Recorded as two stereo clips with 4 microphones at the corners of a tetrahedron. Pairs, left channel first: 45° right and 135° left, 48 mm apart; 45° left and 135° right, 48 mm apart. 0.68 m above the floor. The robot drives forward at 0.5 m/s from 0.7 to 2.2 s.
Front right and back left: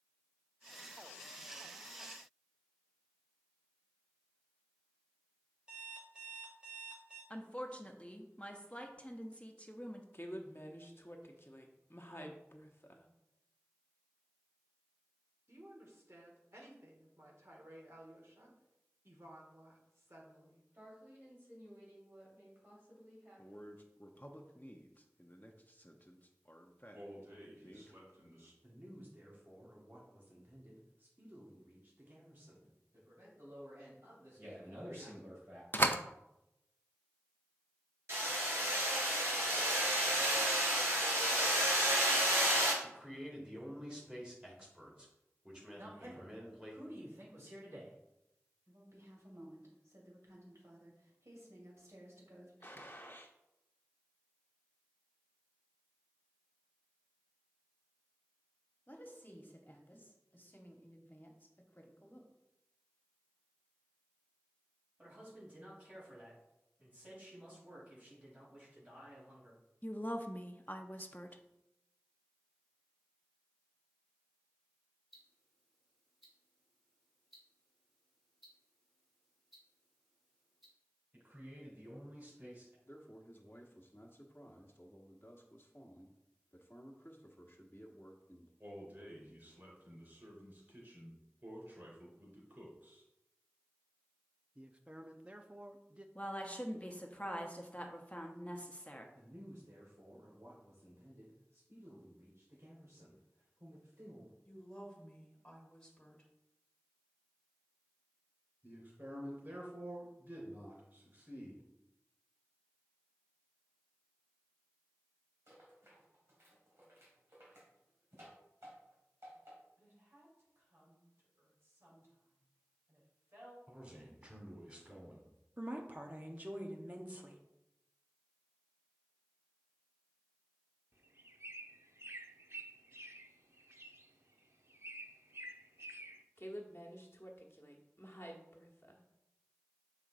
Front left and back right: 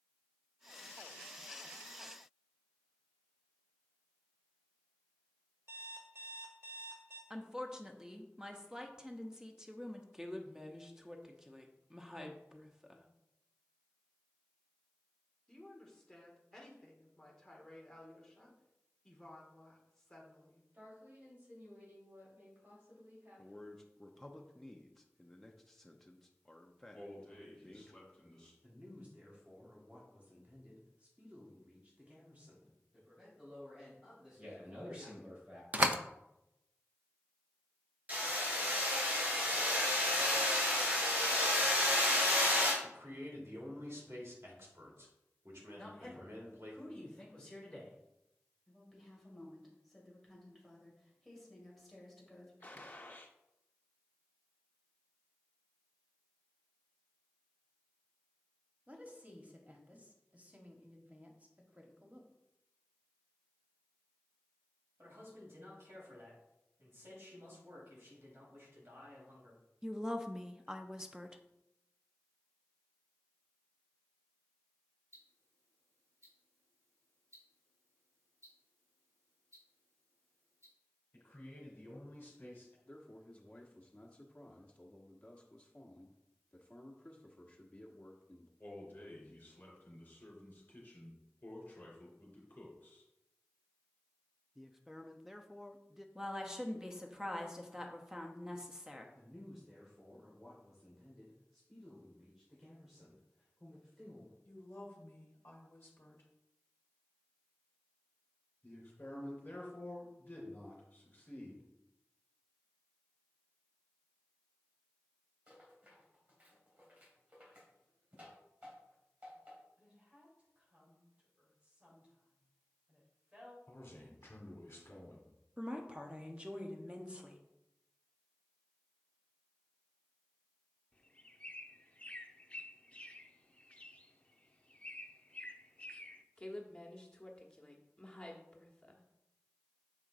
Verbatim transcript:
Unfortunately, my slight tendency to ruminate. Caleb managed to articulate, "My Bertha." Do you understand anything of my tirade, Alyosha? Ivan laughed suddenly, darkly insinuating what may possibly happen. The words "Republic needs" in the next sentence are emphatic. All day he slept in the... The news, therefore, of what was intended speedily reached the garrison. To prevent the lower end of this... Yeah, another singular fact. It created the only space experts, which meant now, men played... Who do you think was here today? "It won't be half a moment," said the repentant father, hastening upstairs to go through... "Let us see," said Athos, assuming in advance a critical look. But her husband did not care for that, and said she must work if she did not wish to die of hunger. "You love me," I whispered. It created the only space... Therefore his wife was not surprised, although the dusk was falling, that Farmer Christopher should be at work in... All day he slept in the servants' kitchen or trifled with the cooks. The experiment, therefore, did... Well, I shouldn't be surprised if that were found necessary. The news, therefore, of what was intended speedily reached the garrison, whom it filled... "You love me," I whispered. The experiment, therefore, did not succeed. But it had to come to Earth sometime, and it fell... Tarzan turned away scowling. For my part, I enjoyed it immensely. Caleb managed to articulate, "My Bertha."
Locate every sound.
5.7 s an alarm clock: 155° right, 1.5 m
7.3 s a woman speaking: 70° right, 0.8 m
10.1 s a woman speaking: 55° right, 0.9 m
15.5 s a woman speaking: 125° left, 1.8 m
20.7 s a woman speaking: 175° left, 4 m
23.4 s a man speaking: 35° right, 0.7 m
26.9 s a man speaking: 115° left, 3 m
28.6 s a man speaking: 170° left, 1.8 m
32.9 s a man speaking: 145° left, 3.5 m
34.4 s a man speaking: 160° left, 4 m
35.7 s a door slam: 85° right, 0.5 m
38.1 s hammering: 170° left, 3 m
42.8 s a man speaking: 155° right, 2.5 m
45.8 s a man speaking: 120° left, 2.5 m
48.7 s a woman speaking: 130° left, 2.5 m
52.6 s a gunshot: 5° right, 0.8 m
58.9 s a woman speaking: 85° right, 1.3 m
65.0 s a man speaking: 170° right, 4 m
69.8 s a woman speaking: 60° right, 0.6 m
75.1 s ticking: 140° right, 2.5 m
81.1 s a man speaking: 95° left, 3 m
82.8 s a man speaking: 10° right, 1.1 m
88.6 s a man speaking: 90° left, 3 m
94.5 s a man speaking: 145° left, 0.5 m
96.2 s a woman speaking: 65° right, 0.9 m
99.2 s a man speaking: 140° left, 2 m
104.5 s a woman speaking: 25° left, 1.3 m
108.6 s a man speaking: 95° left, 3.5 m
115.5 s a rattle: 165° left, 2.5 m
119.8 s a woman speaking: 165° left, 3 m
123.7 s a man speaking: 70° left, 1.8 m
125.6 s a woman speaking: 170° left, 1.0 m
130.9 s a bird: 110° left, 0.5 m
136.4 s a woman speaking: 20° right, 1.3 m